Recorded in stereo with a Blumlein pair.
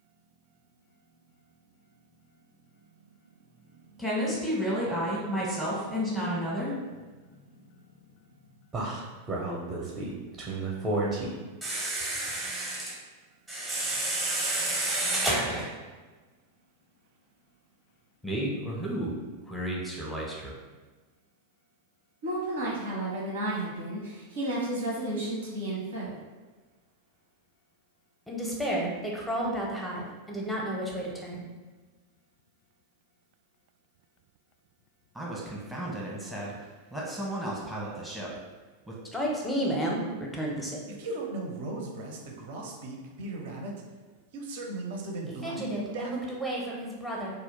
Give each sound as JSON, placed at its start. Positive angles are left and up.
{"t": 4.0, "sound": "a woman speaking", "azimuth_deg": 5, "distance_m": 0.7}
{"t": 8.7, "sound": "a man speaking", "azimuth_deg": -15, "distance_m": 0.5}
{"t": 11.6, "sound": "a squeak", "azimuth_deg": -5, "distance_m": 0.6}
{"t": 18.2, "sound": "a man speaking", "azimuth_deg": 10, "distance_m": 0.6}
{"t": 22.2, "sound": "a woman speaking", "azimuth_deg": -65, "distance_m": 0.6}
{"t": 28.3, "sound": "a woman speaking", "azimuth_deg": 5, "distance_m": 0.6}
{"t": 35.1, "sound": "a man speaking", "azimuth_deg": 0, "distance_m": 0.7}
{"t": 39.0, "sound": "a woman speaking", "azimuth_deg": 15, "distance_m": 0.6}
{"t": 40.9, "sound": "a man speaking", "azimuth_deg": -55, "distance_m": 0.5}
{"t": 45.2, "sound": "a woman speaking", "azimuth_deg": 0, "distance_m": 0.6}